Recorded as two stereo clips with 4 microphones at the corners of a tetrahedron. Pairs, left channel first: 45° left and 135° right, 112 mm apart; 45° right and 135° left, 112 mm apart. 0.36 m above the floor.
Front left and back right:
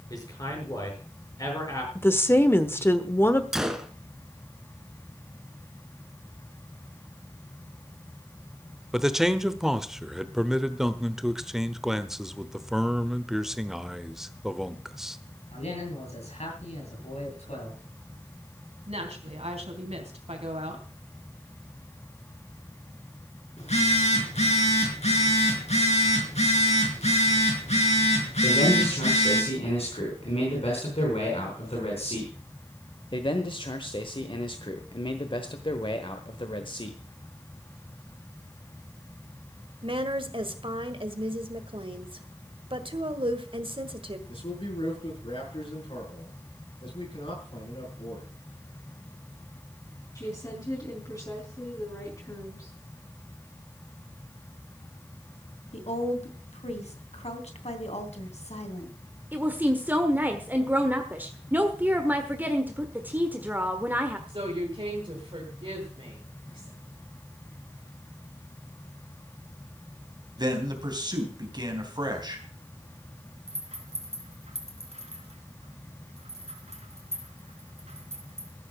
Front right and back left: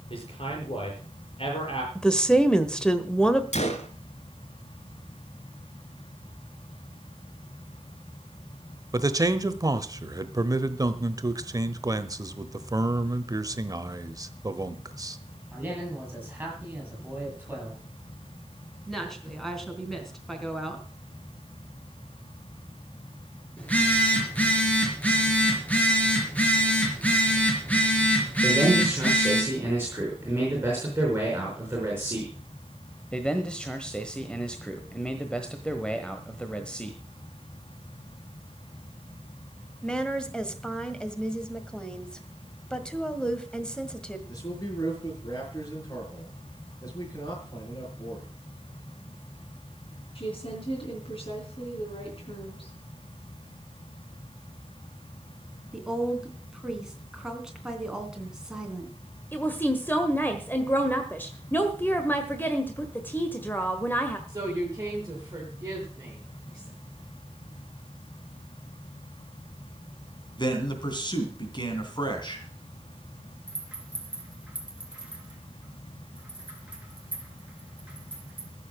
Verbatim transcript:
his kind wife, ever after. The same instant, one of But the change of posture had permitted Duncan to exchange glances with the firm and piercing eyes of Uncas. Aneurin was as happy as a boy of twelve. Naturally, I shall be missed if I go out. They then discharged Stacy and his crew and made the best of their way out of the Red Sea. They then discharged Stacy and his crew and made the best of their way out of the Red Sea. Manners as fine as Missus McLean's, but too aloof and sensitive. This will be roofed with rafters and tarpaulin, as we cannot find enough board. She assented in precisely the right terms. The old priest crouched by the altar, silent. It will seem so nice and grown-uppish. No fear of my forgetting to put the tea to draw when I have to. So you came to forgive me, he said. Then the pursuit began afresh.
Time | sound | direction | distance
0.1 | a man speaking | 10° right | 5 m
1.9 | a woman speaking | 25° left | 1.1 m
3.5 | a gunshot | 50° right | 1.4 m
8.9 | a man speaking | 140° left | 1.0 m
15.5 | a man speaking | 60° left | 8 m
18.9 | a woman speaking | 135° right | 3.5 m
23.6 | a phone buzzing | 30° left | 4.5 m
28.4 | a man speaking | 65° left | 4.5 m
33.1 | a man speaking | 35° left | 1.2 m
39.8 | a woman speaking | 125° right | 1.7 m
44.3 | a man speaking | 10° left | 6 m
50.1 | a woman speaking | 10° right | 4.5 m
55.7 | a woman speaking | 50° left | 3 m
59.3 | a woman speaking | 90° right | 1.5 m
64.3 | a woman speaking | 170° right | 3 m
70.4 | a man speaking | 90° right | 3 m
73.5 | a rattle | 150° right | 3.5 m